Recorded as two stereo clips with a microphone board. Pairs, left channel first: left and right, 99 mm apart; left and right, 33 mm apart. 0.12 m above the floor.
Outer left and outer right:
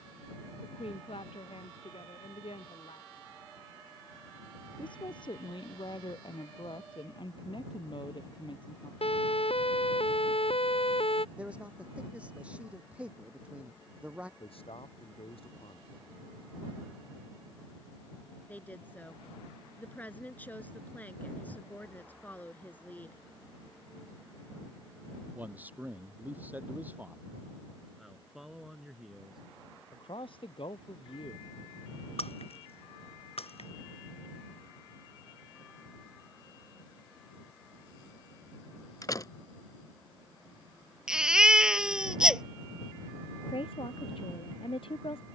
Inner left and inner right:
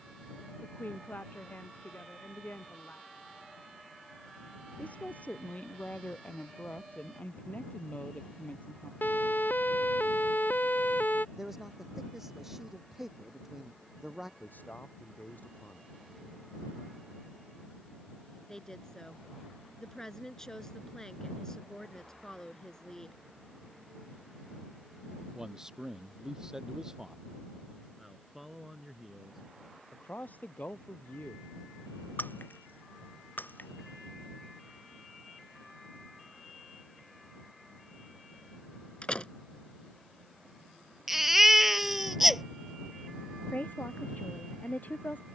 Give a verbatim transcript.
to, to have their hands together and began to laugh. This was certainly rather an abrupt and unconnected mode of commencing conversation. There was not the thickness of a sheet of paper between the rack. They stopped and gazed upon it. They did so. The president chose the plank, and his subordinates followed his lead. One spring, Leif said to his father, "I'll follow on your heels across the Gulf of Years." Grace walked with Julia, and the two girls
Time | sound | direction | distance
0.6 | a woman speaking | 75° left (ahead or behind) | ?
4.8 | a woman speaking | 55° left (ahead or behind) | ?
9.0 | a siren | 75° left (ahead or behind) | ?
11.4 | a man speaking | 10° right (ahead or behind) | ?
14.4 | a man speaking | 70° left (ahead or behind) | ?
18.5 | a woman speaking | 15° left (ahead or behind) | ?
25.4 | a man speaking | 20° right (ahead or behind) | ?
28.0 | a man speaking | 5° right (ahead or behind) | ?
29.9 | a man speaking | 65° left (ahead or behind) | ?
32.2 | breaking glass | 80° left | ?
39.0 | a door slam | 35° left (ahead or behind) | ?
41.1 | a baby crying | 10° right (ahead or behind) | ?
43.5 | a woman speaking | 60° left (ahead or behind) | ?